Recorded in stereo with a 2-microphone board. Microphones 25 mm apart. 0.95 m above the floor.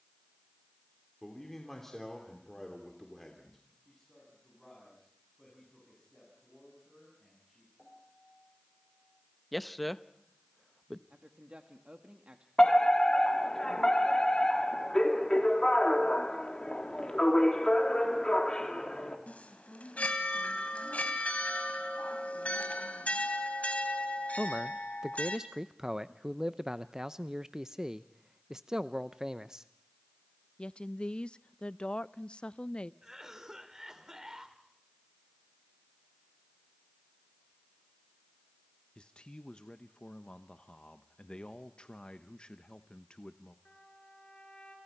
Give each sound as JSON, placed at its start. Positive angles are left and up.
{"t": 1.2, "sound": "a man speaking", "side_deg": 15, "distance_m": 3.0}
{"t": 3.9, "sound": "a man speaking", "side_deg": 5, "distance_m": 9.0}
{"t": 7.8, "sound": "a piano", "side_deg": 45, "distance_m": 7.5}
{"t": 9.5, "sound": "a man speaking", "side_deg": 0, "distance_m": 0.9}
{"t": 11.1, "sound": "a woman speaking", "side_deg": -55, "distance_m": 1.5}
{"t": 12.6, "sound": "a fire alarm", "side_deg": 35, "distance_m": 3.5}
{"t": 19.3, "sound": "a chime", "side_deg": 80, "distance_m": 2.5}
{"t": 24.4, "sound": "a man speaking", "side_deg": -25, "distance_m": 0.6}
{"t": 30.6, "sound": "a woman speaking", "side_deg": 45, "distance_m": 0.5}
{"t": 33.0, "sound": "a cough", "side_deg": -20, "distance_m": 3.0}
{"t": 39.0, "sound": "a man speaking", "side_deg": 45, "distance_m": 1.0}
{"t": 43.6, "sound": "a trumpet", "side_deg": 55, "distance_m": 10.0}